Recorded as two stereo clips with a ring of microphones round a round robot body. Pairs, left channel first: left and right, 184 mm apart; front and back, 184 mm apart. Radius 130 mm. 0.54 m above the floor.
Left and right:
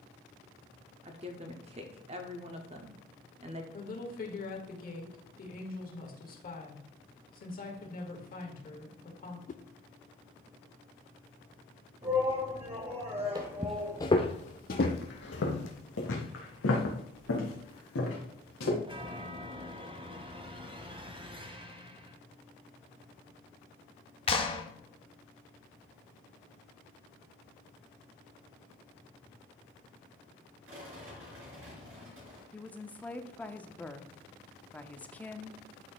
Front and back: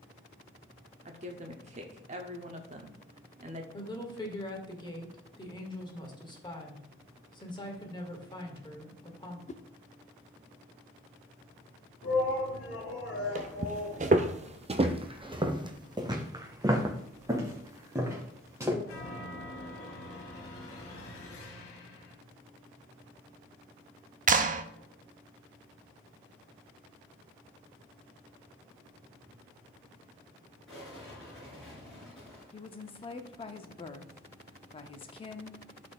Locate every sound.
1.1 s a woman speaking: 140° right, 0.9 m
3.7 s a woman speaking: 60° left, 2 m
9.5 s a whoosh: 50° left, 0.6 m
12.0 s a shout: 35° right, 2.5 m
13.3 s footsteps: 155° right, 0.6 m; by 18.7 s 105° left, 3 m
18.8 s a chime: 25° right, 1.3 m
24.3 s a clap: 145° left, 0.7 m
30.7 s a rattle: 90° right, 3.5 m
32.5 s a woman speaking: 15° left, 0.8 m